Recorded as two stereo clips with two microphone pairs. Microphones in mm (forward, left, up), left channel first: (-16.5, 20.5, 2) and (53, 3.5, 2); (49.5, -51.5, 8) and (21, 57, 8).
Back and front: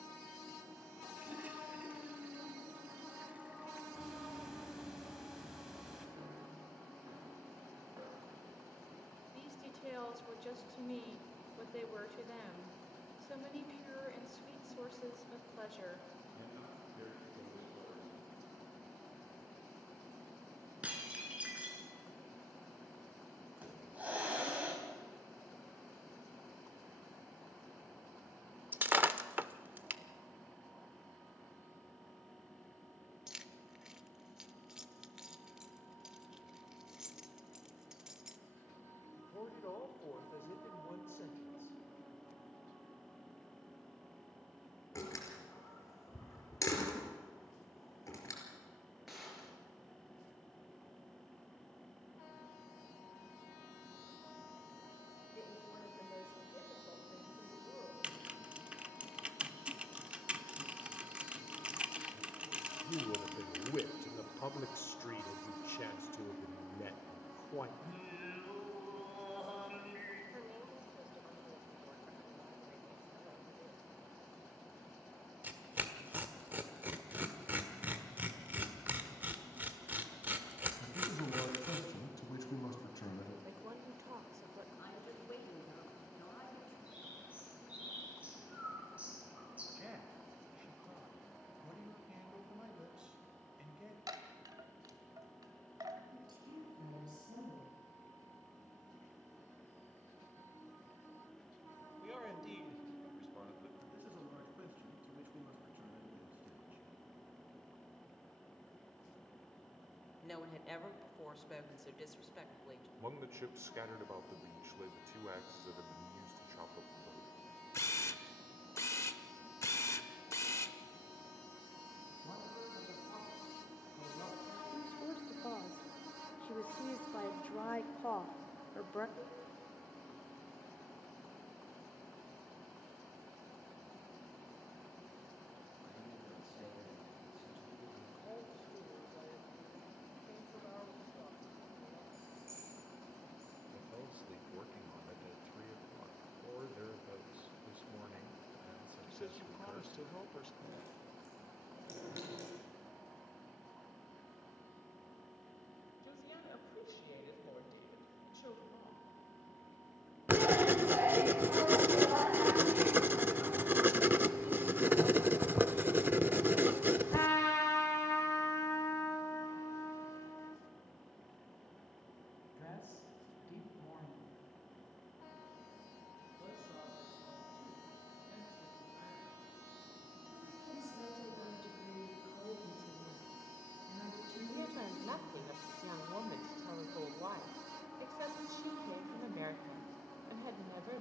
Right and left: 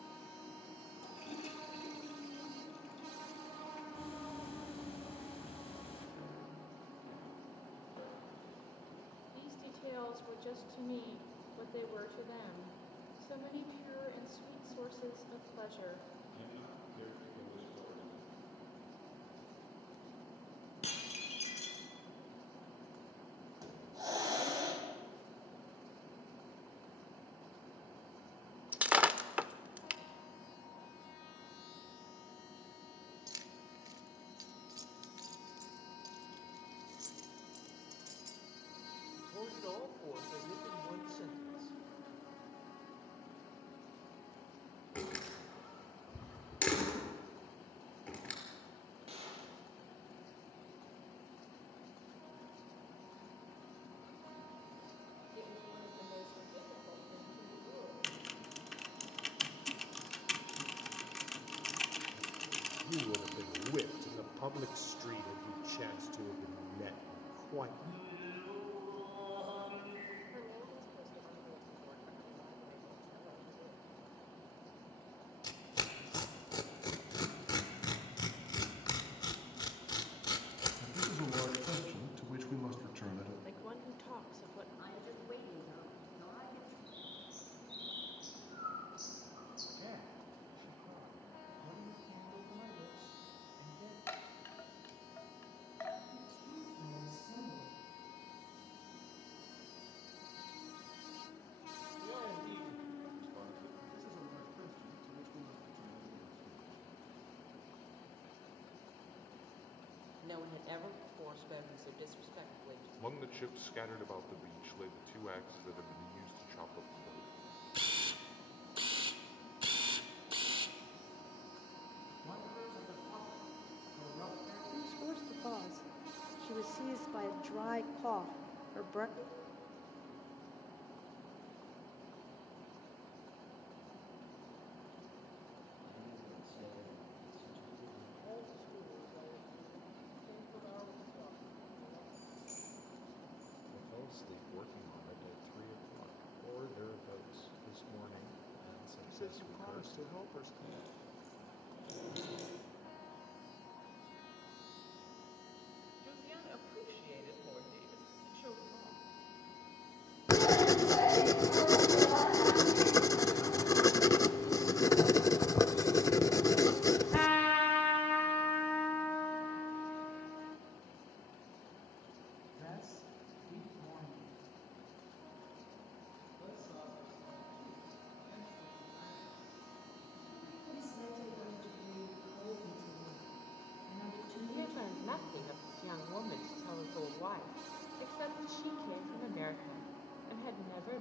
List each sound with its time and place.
1.0 s a toilet flushing: 80° right, 1.4 m
3.9 s ticking: 95° right, 3.5 m
6.2 s footsteps: 45° right, 8 m; by 9.1 s 40° right, 6 m
9.3 s a woman speaking: 105° right, 1.7 m
16.3 s a man speaking: 55° right, 7 m
20.8 s dishes clattering: 85° right, 3.5 m
23.6 s a hiss: 50° left, 3.5 m
28.7 s breaking glass: 30° left, 0.7 m
33.3 s keys jangling: 60° left, 0.9 m
39.1 s a woman speaking: 155° right, 1.7 m
45.0 s a door slam: 150° right, 5 m
49.1 s a gunshot: 75° left, 5 m
55.4 s a woman speaking: 110° left, 2 m
58.0 s typing on a keyboard: 5° left, 0.8 m
62.8 s a man speaking: 145° left, 1.1 m
67.8 s singing: 70° left, 3 m
70.3 s a woman speaking: 55° left, 1.7 m
75.4 s tearing paper: 55° right, 1.5 m
80.8 s a man speaking: 170° right, 2.5 m
83.5 s a woman speaking: 10° left, 1.3 m
84.8 s a woman speaking: 135° right, 4.5 m
86.9 s a bird: 55° left, 8.5 m
89.8 s a man speaking: 60° left, 2.5 m
94.1 s a chime: 10° right, 1.8 m
96.1 s a woman speaking: 25° right, 7.5 m
102.0 s a man speaking: 70° left, 1.7 m
103.8 s a man speaking: 50° left, 4 m
110.2 s a woman speaking: 80° left, 1.7 m
113.0 s a man speaking: 5° right, 1.1 m
117.7 s a camera shutter: 130° left, 0.9 m
122.2 s a man speaking: 145° right, 4 m
124.7 s a woman speaking: 160° right, 0.7 m
129.2 s a cowbell: 120° right, 5.5 m
135.8 s a man speaking: 65° left, 6.5 m
138.2 s a woman speaking: 115° right, 2.0 m
142.1 s keys jangling: 65° right, 9 m
143.7 s a man speaking: 70° right, 1.2 m
149.0 s a man speaking: 115° right, 1.0 m
150.6 s dripping: 60° right, 7 m
156.0 s a woman speaking: 175° left, 2 m
160.3 s writing: 40° right, 0.6 m
167.1 s a trumpet: 150° right, 2.5 m
172.6 s a woman speaking: 135° right, 3.5 m
176.4 s a woman speaking: 25° right, 5.5 m
180.7 s a woman speaking: 100° right, 7 m
184.5 s a woman speaking: 25° right, 1.5 m